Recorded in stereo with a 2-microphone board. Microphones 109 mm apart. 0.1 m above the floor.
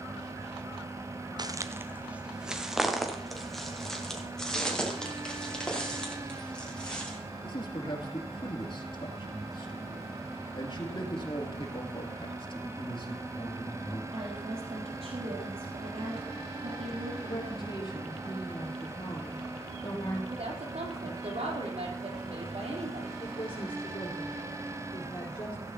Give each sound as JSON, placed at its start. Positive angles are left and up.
{"t": 1.4, "sound": "footsteps", "side_deg": -40, "distance_m": 0.8}
{"t": 7.4, "sound": "a man speaking", "side_deg": 50, "distance_m": 2.5}
{"t": 14.1, "sound": "a woman speaking", "side_deg": -65, "distance_m": 3.5}
{"t": 17.2, "sound": "a woman speaking", "side_deg": 45, "distance_m": 4.0}
{"t": 20.3, "sound": "a woman speaking", "side_deg": -70, "distance_m": 4.0}
{"t": 23.2, "sound": "a woman speaking", "side_deg": 45, "distance_m": 5.0}